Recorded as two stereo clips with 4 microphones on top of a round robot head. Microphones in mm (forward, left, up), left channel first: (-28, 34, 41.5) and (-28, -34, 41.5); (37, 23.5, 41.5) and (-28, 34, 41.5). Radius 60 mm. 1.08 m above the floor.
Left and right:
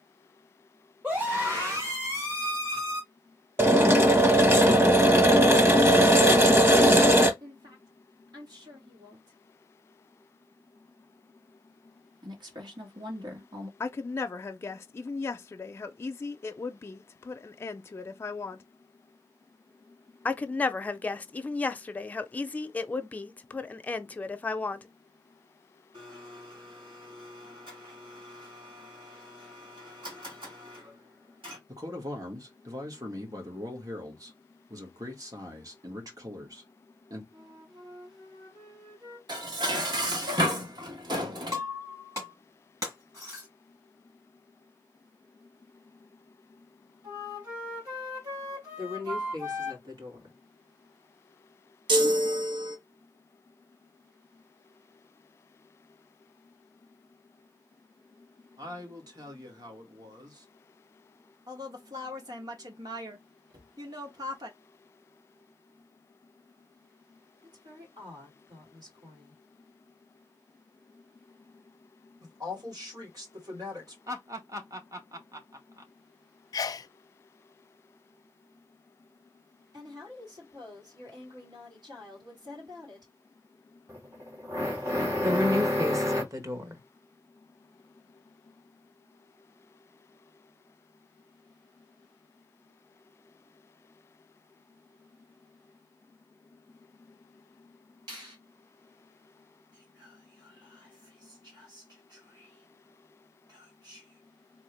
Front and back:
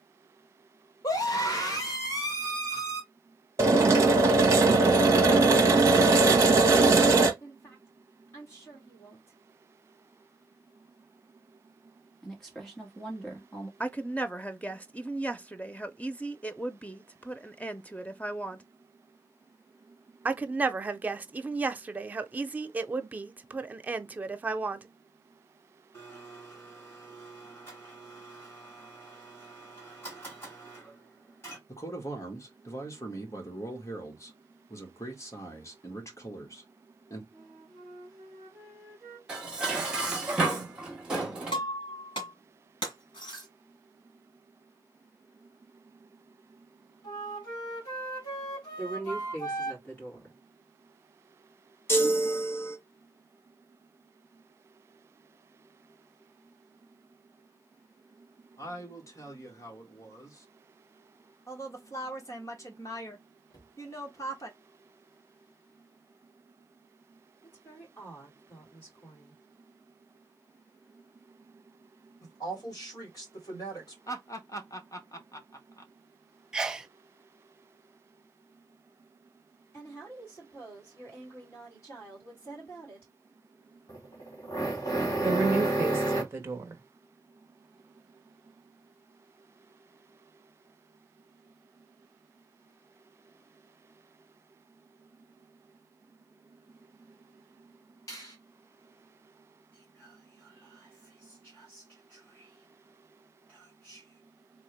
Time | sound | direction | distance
1.0 | a scream | 20° right | 0.8 m
3.6 | a drill | 140° right | 1.4 m
7.4 | a woman speaking | 60° right | 2.5 m
12.2 | a woman speaking | 90° right | 1.7 m
13.8 | a woman speaking | 50° left | 0.5 m
20.2 | a woman speaking | 135° left | 0.7 m
25.9 | a blender | 75° right | 3 m
31.7 | a man speaking | 55° right | 1.4 m
37.3 | a flute | 90° right | 2.5 m
39.3 | dishes clattering | 110° right | 1.1 m
41.5 | breaking glass | 30° right | 2 m
47.0 | a flute | 45° right | 2.5 m
48.8 | a woman speaking | 80° right | 2 m
51.9 | a chime | 70° right | 0.8 m
58.6 | a man speaking | 55° right | 1.3 m
61.5 | a woman speaking | 55° right | 1.3 m
63.5 | a cupboard door | 55° right | 1.8 m
67.4 | a woman speaking | 70° right | 3 m
72.2 | a woman speaking | 45° right | 2.5 m
74.1 | laughter | 50° right | 1.0 m
76.5 | a sneeze | 95° left | 0.6 m
79.7 | a woman speaking | 65° right | 3 m
83.9 | a drill | 40° right | 1.6 m
85.2 | a woman speaking | 130° right | 1.1 m
98.1 | a finger snap | 55° right | 2 m
99.7 | whispering | 80° right | 1.4 m